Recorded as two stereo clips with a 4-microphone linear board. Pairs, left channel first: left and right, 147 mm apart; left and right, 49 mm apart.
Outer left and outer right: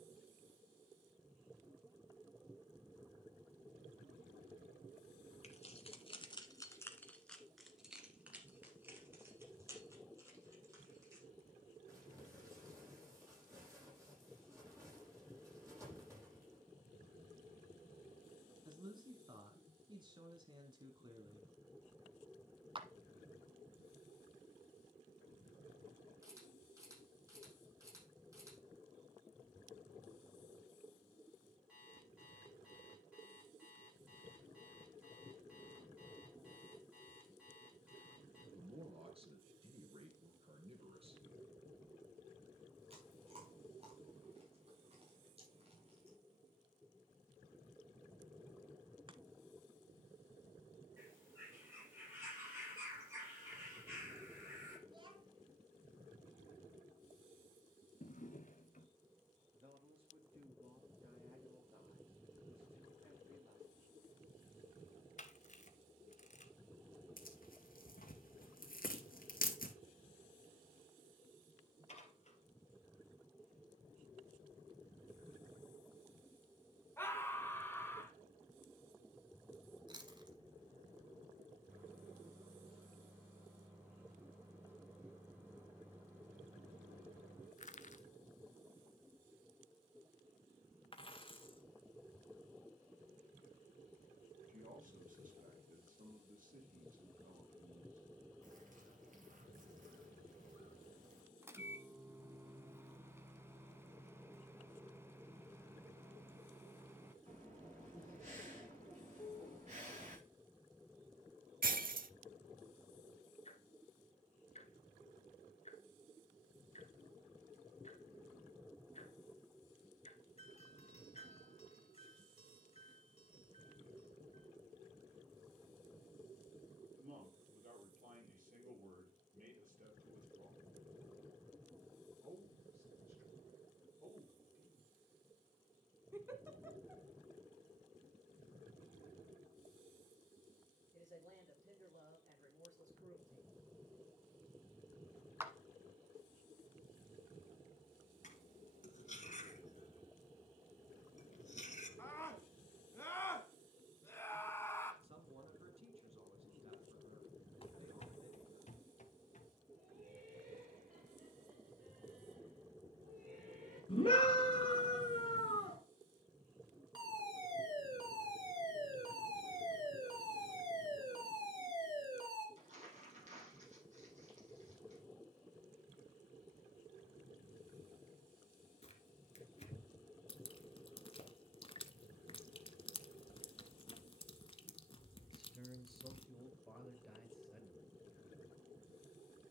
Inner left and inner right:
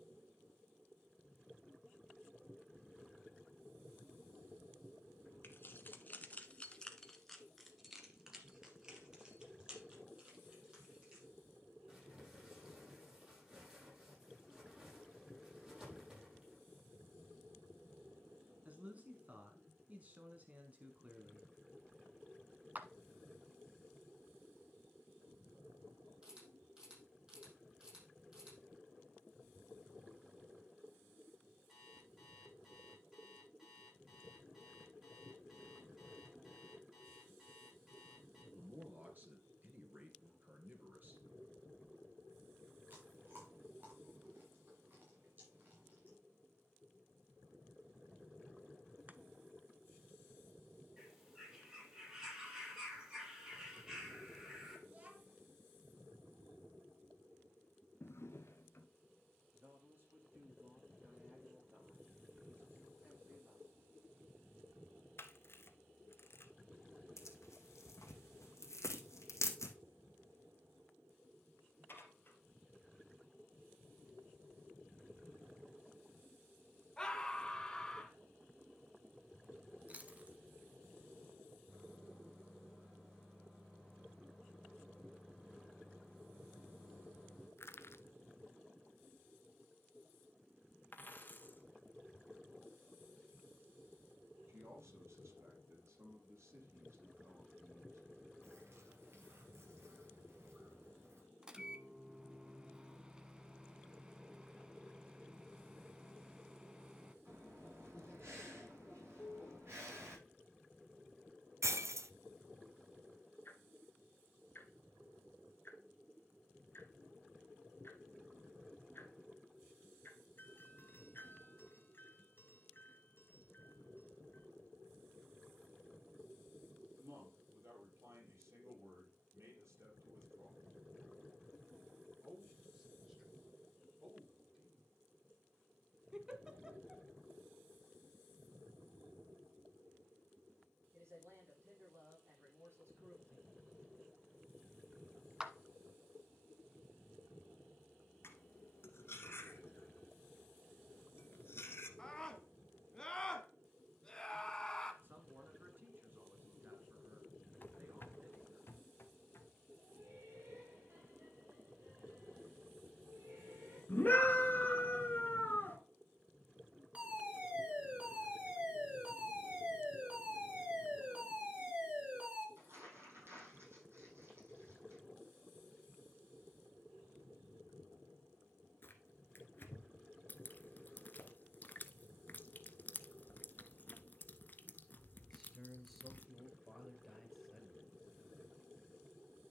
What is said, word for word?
As Lucy thought, he'd shown his hand too clearly. The Morlocks, at any rate, were carnivorous. Those would do long diagonal dives every night. We also suspect that some of the cities have gone Monk, without replying a single word, made a step to withdraw. Oh, oh. It is a land of tender love and remorseless cruelty. Ah! Ah! Ah! Some one of her teachers always looked out for her. They all did. No! Stern, sulky old father died suddenly.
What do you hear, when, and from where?
5.4 s keys jangling: 50° left (ahead or behind), 1.5 m; by 11.2 s 25° right (ahead or behind), 5 m
11.9 s crumpling: 20° right (ahead or behind), 6 m
18.6 s a man speaking: 30° right (ahead or behind), 1.2 m
22.8 s a clap: 35° right (ahead or behind), 1.0 m
26.2 s a camera shutter: 20° right (ahead or behind), 6 m
31.7 s an alarm clock: 10° right (ahead or behind), 4.5 m
38.5 s a man speaking: 40° right (ahead or behind), 3 m
42.9 s chewing: 45° right (ahead or behind), 4.5 m
49.1 s chopping: 35° right (ahead or behind), 0.5 m
51.0 s a bird: 15° right (ahead or behind), 5.5 m
54.9 s a child speaking: 30° right (ahead or behind), 2.5 m
58.0 s a drawer: 65° left (ahead or behind), 1.0 m
59.5 s a man speaking: 40° right (ahead or behind), 7 m
65.2 s a camera shutter: 55° left (ahead or behind), 1.0 m
67.2 s tearing paper: 80° left, 1.9 m
71.9 s dishes clattering: 50° left (ahead or behind), 2 m
77.0 s a scream: 15° left (ahead or behind), 1.5 m
79.9 s chewing: 30° right (ahead or behind), 1.3 m
81.7 s a microwave: 15° right (ahead or behind), 5 m
87.6 s crushing: 60° left (ahead or behind), 0.7 m
90.9 s a dropped coin: 40° left (ahead or behind), 0.9 m
94.5 s a man speaking: 65° right (ahead or behind), 4.5 m
98.4 s a bird: 65° right (ahead or behind), 3 m
101.4 s a microwave: 15° right (ahead or behind), 1.0 m
107.2 s breathing: 55° right (ahead or behind), 6.5 m
109.2 s a piano: 5° left (ahead or behind), 1.5 m
111.6 s breaking glass: 80° right, 0.5 m
113.5 s ticking: 50° left (ahead or behind), 1.8 m
120.4 s a doorbell: 45° left (ahead or behind), 3 m
127.0 s a man speaking: 65° right (ahead or behind), 5 m
132.2 s a man speaking: 15° right (ahead or behind), 6 m
136.1 s a giggle: 15° right (ahead or behind), 1.2 m
140.9 s a man speaking: 60° right (ahead or behind), 8 m
145.4 s a clap: 15° right (ahead or behind), 1.0 m
148.2 s cutlery clinking: 55° left (ahead or behind), 1.5 m
152.0 s a scream: 15° left (ahead or behind), 1.2 m
155.0 s a man speaking: 45° right (ahead or behind), 2 m
157.6 s running footsteps: 40° left (ahead or behind), 0.5 m; by 159.5 s 55° left (ahead or behind), 2 m
159.8 s laughter: 70° right (ahead or behind), 3.5 m
163.9 s a scream: 40° left (ahead or behind), 2 m
166.9 s a fire alarm: 30° right (ahead or behind), 3.5 m
172.6 s crumpling: 55° right (ahead or behind), 5 m
178.8 s tearing paper: 45° left (ahead or behind), 1.6 m
180.3 s dripping: 40° left (ahead or behind), 0.6 m
185.3 s a man speaking: centre (ahead or behind), 2 m